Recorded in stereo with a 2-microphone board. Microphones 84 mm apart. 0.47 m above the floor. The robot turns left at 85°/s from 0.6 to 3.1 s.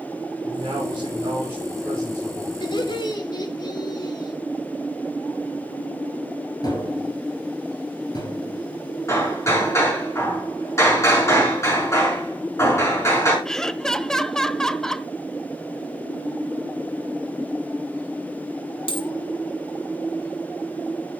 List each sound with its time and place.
0.4 s a man speaking: 80° right, 9 m; by 2.5 s 120° left, 9 m
2.6 s laughter: 110° left, 2.5 m; by 4.4 s 65° left, 2.5 m
6.6 s tapping: 50° left (ahead or behind), 9.5 m
9.1 s hammering: 35° left (ahead or behind), 6 m
13.4 s laughter: 5° left (ahead or behind), 0.7 m
18.9 s a dropped coin: 80° left, 2.5 m